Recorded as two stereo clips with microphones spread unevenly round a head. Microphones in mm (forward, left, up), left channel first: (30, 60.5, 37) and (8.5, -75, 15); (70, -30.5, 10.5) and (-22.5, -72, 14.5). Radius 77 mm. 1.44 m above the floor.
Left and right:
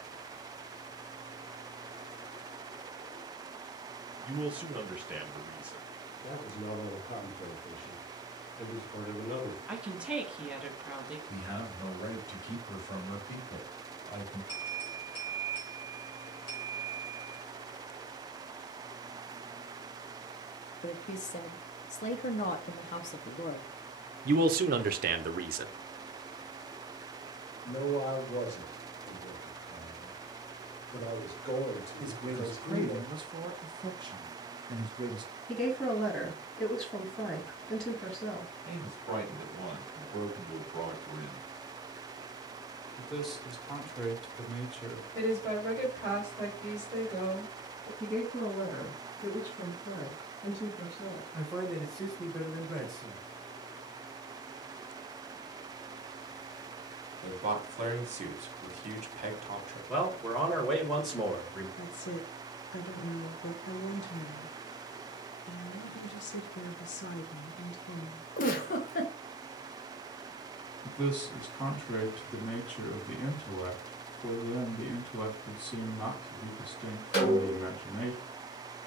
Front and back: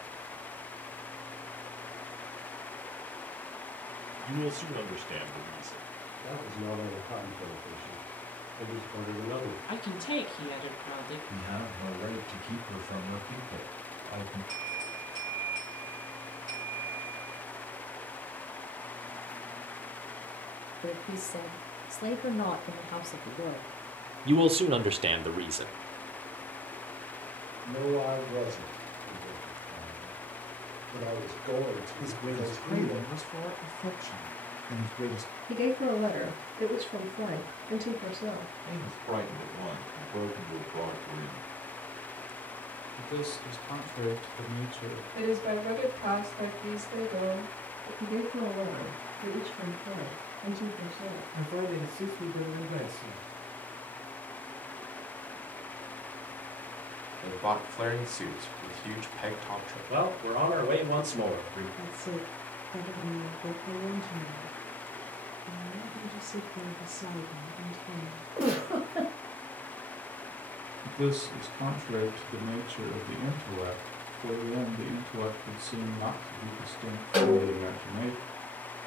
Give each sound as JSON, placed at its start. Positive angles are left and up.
{"t": 4.2, "sound": "a man speaking", "azimuth_deg": -175, "distance_m": 1.2}
{"t": 6.2, "sound": "a man speaking", "azimuth_deg": 120, "distance_m": 1.8}
{"t": 9.7, "sound": "a woman speaking", "azimuth_deg": -15, "distance_m": 1.1}
{"t": 11.3, "sound": "a man speaking", "azimuth_deg": 155, "distance_m": 2.5}
{"t": 14.5, "sound": "a bell", "azimuth_deg": 140, "distance_m": 3.5}
{"t": 20.8, "sound": "a woman speaking", "azimuth_deg": 45, "distance_m": 0.6}
{"t": 24.2, "sound": "a man speaking", "azimuth_deg": -120, "distance_m": 0.6}
{"t": 27.6, "sound": "a man speaking", "azimuth_deg": 155, "distance_m": 1.9}
{"t": 32.0, "sound": "a man speaking", "azimuth_deg": -35, "distance_m": 0.8}
{"t": 35.5, "sound": "a woman speaking", "azimuth_deg": 170, "distance_m": 1.9}
{"t": 38.6, "sound": "a man speaking", "azimuth_deg": 145, "distance_m": 3.5}
{"t": 43.0, "sound": "a man speaking", "azimuth_deg": -10, "distance_m": 1.6}
{"t": 45.1, "sound": "a woman speaking", "azimuth_deg": 155, "distance_m": 2.5}
{"t": 48.0, "sound": "a woman speaking", "azimuth_deg": 165, "distance_m": 2.5}
{"t": 51.3, "sound": "a man speaking", "azimuth_deg": 170, "distance_m": 1.5}
{"t": 57.2, "sound": "a man speaking", "azimuth_deg": -55, "distance_m": 1.6}
{"t": 59.9, "sound": "a man speaking", "azimuth_deg": 170, "distance_m": 1.3}
{"t": 61.8, "sound": "a woman speaking", "azimuth_deg": 85, "distance_m": 0.8}
{"t": 68.4, "sound": "a giggle", "azimuth_deg": 125, "distance_m": 0.7}
{"t": 70.8, "sound": "a man speaking", "azimuth_deg": 165, "distance_m": 2.5}
{"t": 77.1, "sound": "a snare drum", "azimuth_deg": 125, "distance_m": 2.0}